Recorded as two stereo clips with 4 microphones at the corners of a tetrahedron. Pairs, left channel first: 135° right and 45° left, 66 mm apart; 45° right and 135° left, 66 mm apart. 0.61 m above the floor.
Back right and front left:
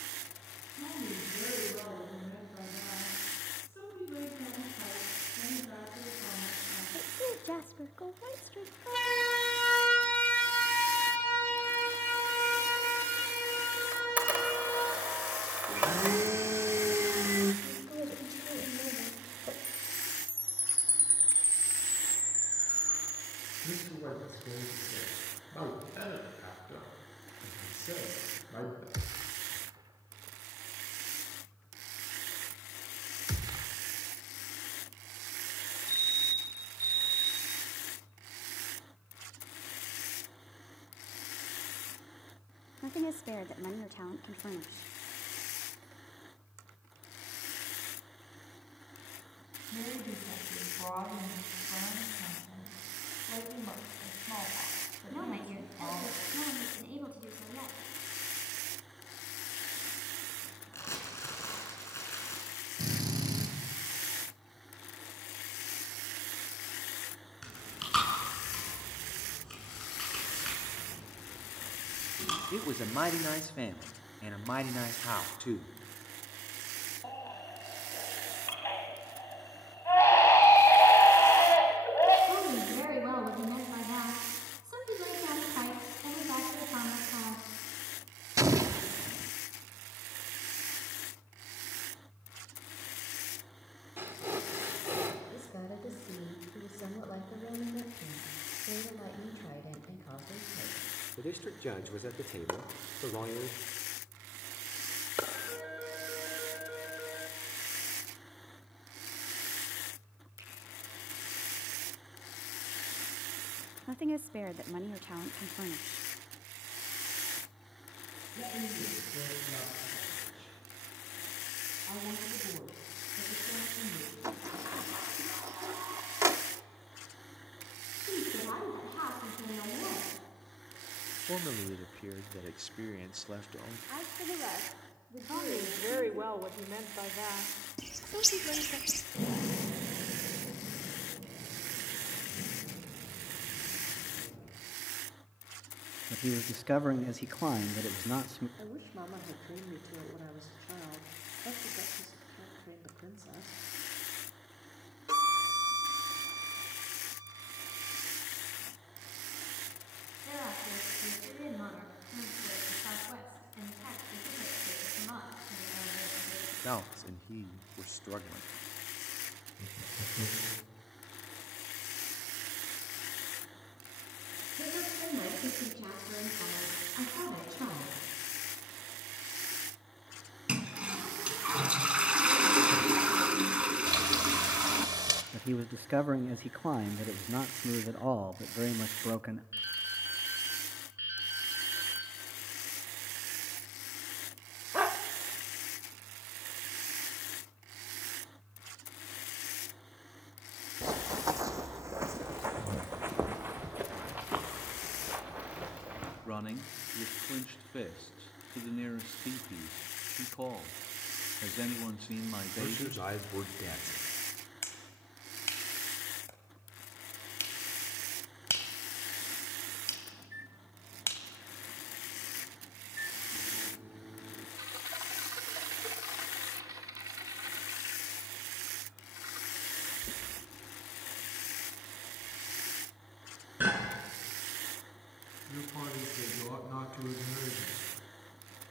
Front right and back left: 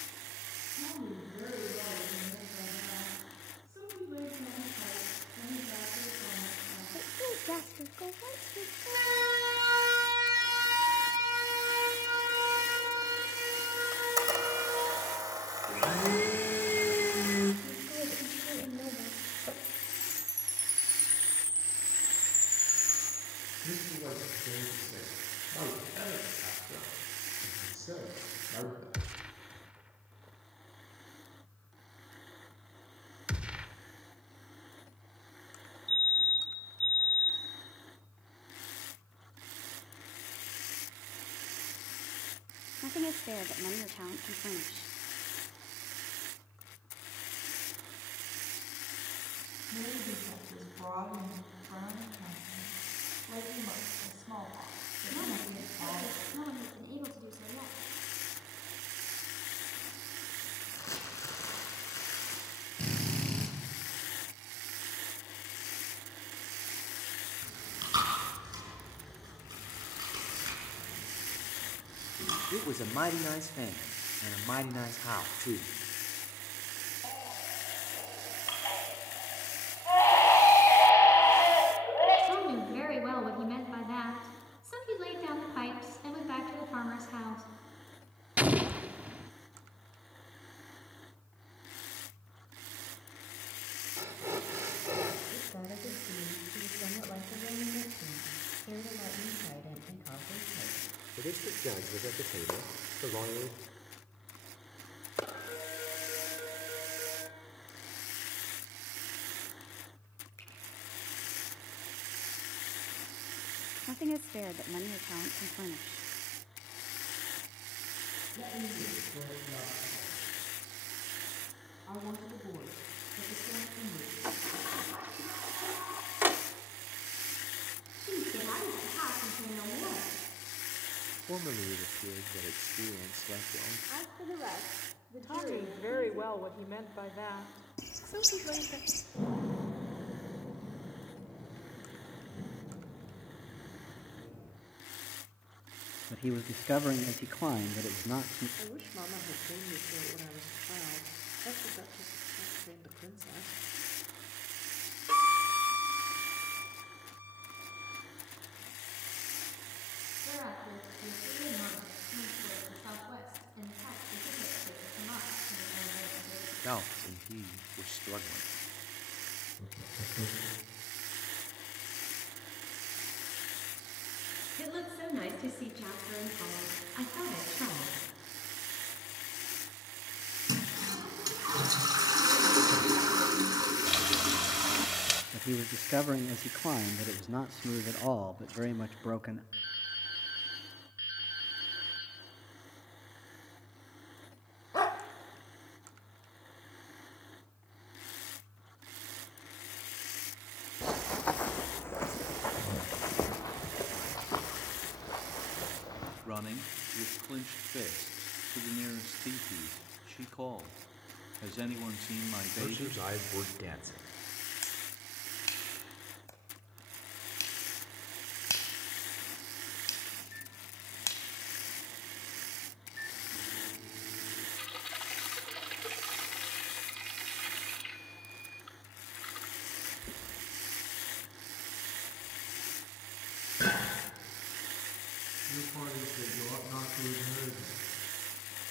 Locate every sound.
0.7 s a woman speaking: 175° left, 9 m
6.9 s a woman speaking: 85° right, 0.8 m
8.9 s a siren: 140° left, 3 m; by 14.9 s 170° left, 9 m
13.9 s a camera shutter: 115° left, 3 m
15.7 s a blender: 10° left, 1.8 m
17.6 s a woman speaking: 50° left, 3 m
19.6 s a chime: 110° left, 4.5 m
23.6 s a man speaking: 175° left, 8.5 m
28.9 s a gunshot: 60° left, 0.7 m
35.9 s a fire alarm: 30° left, 2.5 m
42.8 s a woman speaking: 150° right, 0.9 m
49.7 s a woman speaking: 160° left, 6 m
55.1 s a woman speaking: 115° left, 5 m
60.7 s crumpling: 90° right, 5 m
62.8 s a drill: 30° left, 4.5 m
67.4 s chewing: 145° left, 9 m
72.5 s a man speaking: 70° right, 1.3 m
77.0 s a baby crying: 90° right, 4 m
82.3 s a woman speaking: 40° left, 7 m
88.4 s an explosion: 70° left, 0.5 m
94.0 s breathing: 95° left, 2 m
95.3 s a woman speaking: 95° right, 3 m
101.2 s a man speaking: 170° left, 1.8 m
102.5 s chopping: 10° right, 2.5 m
105.3 s a phone ringing: 25° right, 4 m
110.4 s a finger snap: straight ahead, 6 m
113.9 s a woman speaking: 95° left, 0.6 m
118.3 s a man speaking: 135° left, 10 m
121.9 s a woman speaking: 55° left, 4 m
124.2 s a sliding door: 80° left, 0.8 m
128.0 s a woman speaking: 115° right, 6 m
131.3 s a man speaking: 125° left, 0.7 m
133.9 s a woman speaking: 100° left, 1.7 m
135.2 s a woman speaking: straight ahead, 1.7 m
137.8 s a bird: 50° right, 0.9 m
139.1 s a door slam: 100° right, 10 m
146.1 s a man speaking: 40° right, 0.8 m
148.6 s a woman speaking: 50° left, 1.9 m
155.1 s a violin: 75° left, 1.1 m
160.2 s a woman speaking: 110° left, 7.5 m
166.6 s a man speaking: 120° right, 0.7 m
169.6 s laughter: 15° right, 5 m
174.6 s a woman speaking: 45° left, 6.5 m
180.5 s a toilet flushing: 120° left, 1.6 m
183.9 s frying: 45° left, 1.4 m
185.3 s a man speaking: 60° left, 0.6 m
189.5 s dripping: 95° left, 4 m
194.7 s a dog barking: 20° right, 0.9 m
200.8 s running footsteps: 40° left, 1.2 m; by 206.2 s 20° right, 4.5 m
206.2 s a man speaking: 155° right, 1.2 m
212.6 s a man speaking: 175° right, 1.8 m
214.6 s a finger snap: 85° right, 2.5 m
220.2 s a microwave: 70° left, 0.8 m
224.6 s typing on a keyboard: 35° left, 1.5 m
230.0 s knocking: 15° right, 7.5 m
235.5 s a man speaking: 75° right, 5 m